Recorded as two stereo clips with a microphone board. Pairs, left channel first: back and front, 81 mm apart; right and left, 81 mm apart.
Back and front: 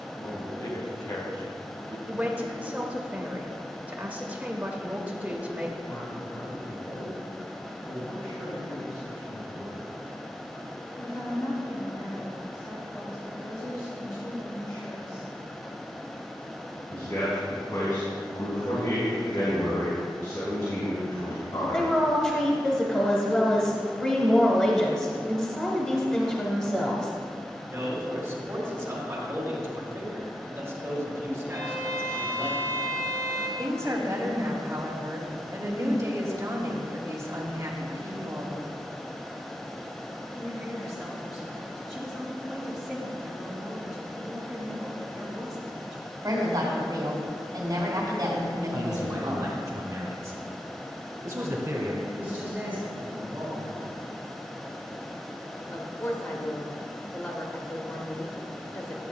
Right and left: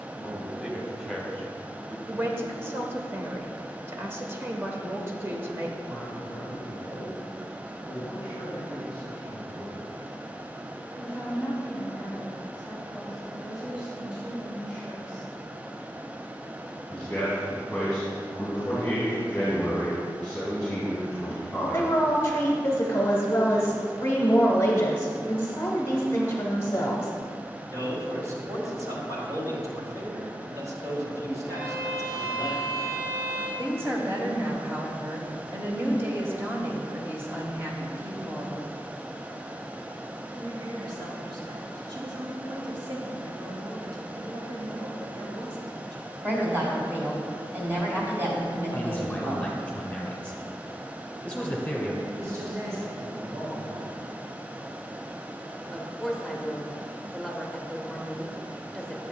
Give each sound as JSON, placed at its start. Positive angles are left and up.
{"t": 0.1, "sound": "a man speaking", "azimuth_deg": 140, "distance_m": 1.3}
{"t": 2.1, "sound": "a man speaking", "azimuth_deg": 55, "distance_m": 0.9}
{"t": 5.8, "sound": "a man speaking", "azimuth_deg": 145, "distance_m": 2.5}
{"t": 10.9, "sound": "a woman speaking", "azimuth_deg": 165, "distance_m": 3.0}
{"t": 16.9, "sound": "a man speaking", "azimuth_deg": -170, "distance_m": 2.5}
{"t": 21.6, "sound": "a woman speaking", "azimuth_deg": -110, "distance_m": 0.9}
{"t": 27.6, "sound": "a man speaking", "azimuth_deg": 55, "distance_m": 2.5}
{"t": 31.5, "sound": "a violin", "azimuth_deg": 35, "distance_m": 1.8}
{"t": 33.6, "sound": "a woman speaking", "azimuth_deg": 40, "distance_m": 1.3}
{"t": 40.3, "sound": "a woman speaking", "azimuth_deg": 85, "distance_m": 2.5}
{"t": 46.2, "sound": "a woman speaking", "azimuth_deg": 35, "distance_m": 2.5}
{"t": 48.7, "sound": "a man speaking", "azimuth_deg": -25, "distance_m": 1.1}
{"t": 52.1, "sound": "a man speaking", "azimuth_deg": 60, "distance_m": 2.0}
{"t": 55.7, "sound": "a woman speaking", "azimuth_deg": -170, "distance_m": 0.9}